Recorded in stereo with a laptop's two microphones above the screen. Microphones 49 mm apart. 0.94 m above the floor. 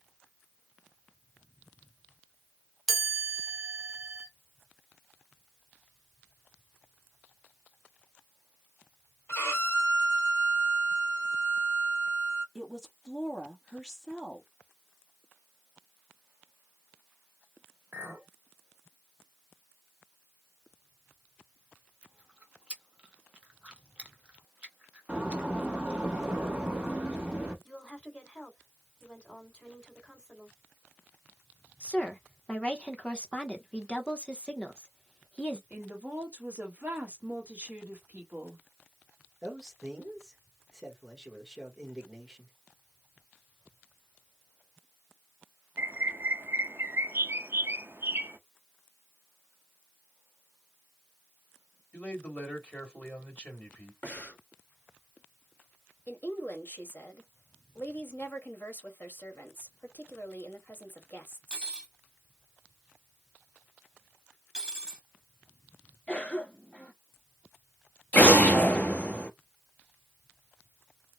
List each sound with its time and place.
2.9 s a chime: centre (ahead or behind), 1.2 m
9.3 s a violin: 55° left (ahead or behind), 1.6 m
12.6 s a woman speaking: 5° left (ahead or behind), 2 m
17.9 s a clink: 30° right (ahead or behind), 1.5 m
22.0 s chewing: 25° right (ahead or behind), 0.9 m
25.1 s a door slam: 20° right (ahead or behind), 0.9 m
27.6 s a woman speaking: 25° left (ahead or behind), 2.5 m
31.8 s a woman speaking: 20° left (ahead or behind), 0.8 m
35.7 s a woman speaking: 35° right (ahead or behind), 1.3 m
39.4 s a man speaking: 5° right (ahead or behind), 1.1 m
45.8 s a bird: 50° right (ahead or behind), 0.5 m
51.9 s a man speaking: 35° left (ahead or behind), 2.5 m
54.0 s breathing: 40° left (ahead or behind), 1.6 m
56.1 s a woman speaking: 40° left (ahead or behind), 1.7 m
61.5 s cutlery clinking: 15° right (ahead or behind), 1.1 m
66.1 s a cough: 30° left (ahead or behind), 0.5 m
68.1 s an explosion: 30° left (ahead or behind), 1.1 m